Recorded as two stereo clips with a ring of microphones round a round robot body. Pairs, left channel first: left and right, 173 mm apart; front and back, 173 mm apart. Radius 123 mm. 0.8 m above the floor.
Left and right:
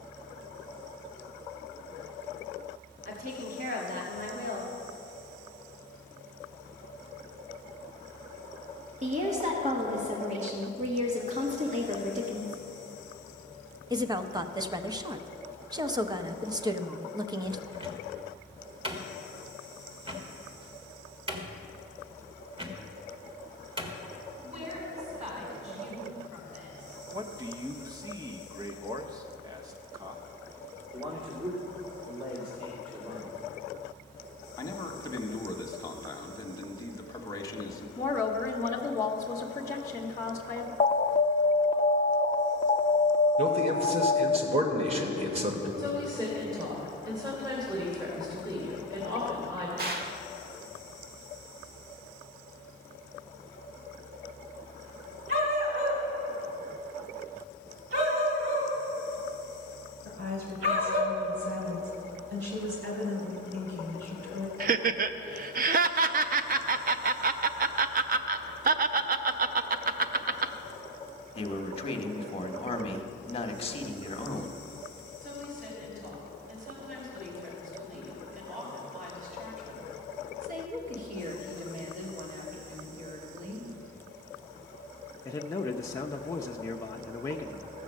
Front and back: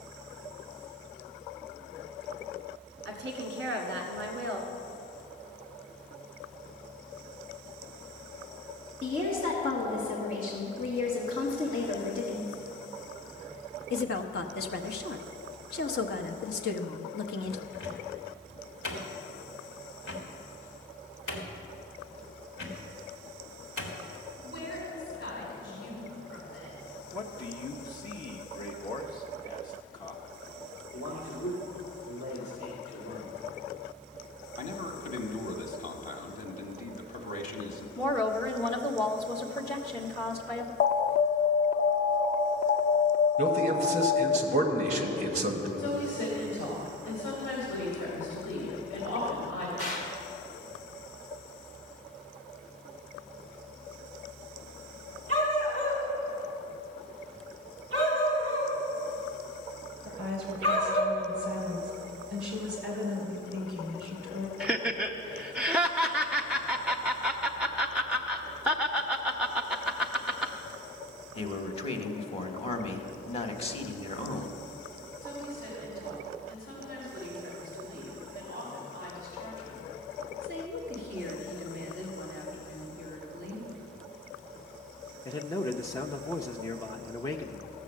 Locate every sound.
3.0 s a woman speaking: 145° right, 1.3 m
9.0 s a woman speaking: 60° right, 1.4 m
13.9 s a woman speaking: 25° right, 0.8 m
17.7 s a cupboard door: 30° right, 1.5 m
24.4 s a woman speaking: 45° right, 5 m
27.1 s a man speaking: 45° right, 0.9 m
30.9 s a man speaking: 35° right, 2.5 m
34.6 s a man speaking: 25° left, 1.3 m
38.0 s a woman speaking: 50° left, 1.0 m
40.8 s an alarm: 35° left, 0.8 m
43.4 s a man speaking: 140° right, 0.9 m
45.8 s a woman speaking: 25° right, 2.5 m
49.8 s a gunshot: 60° right, 1.1 m
55.3 s a dog barking: 130° right, 2 m
60.0 s a woman speaking: 135° right, 3 m
64.6 s laughter: 95° right, 0.5 m
71.3 s a man speaking: 45° left, 1.2 m
75.2 s a woman speaking: 50° right, 5 m
80.4 s a woman speaking: 55° right, 2.5 m
85.2 s a man speaking: 45° left, 0.5 m